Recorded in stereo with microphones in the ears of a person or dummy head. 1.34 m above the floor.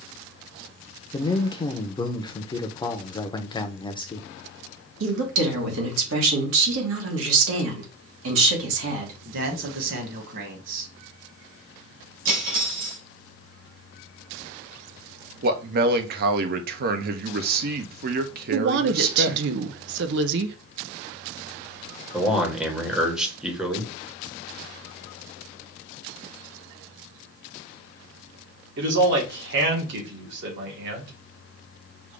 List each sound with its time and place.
1.1 s a man speaking: 25° left (ahead or behind), 0.6 m
5.0 s a woman speaking: 75° right (ahead or behind), 1.6 m
9.2 s a man speaking: 55° right (ahead or behind), 1.5 m
12.2 s cutlery clinking: 75° right (ahead or behind), 2.5 m
15.4 s a man speaking: 50° right (ahead or behind), 0.6 m
18.5 s a woman speaking: 60° right (ahead or behind), 0.6 m
22.1 s a man speaking: centre (ahead or behind), 1.2 m
28.8 s a man speaking: 65° right (ahead or behind), 1.7 m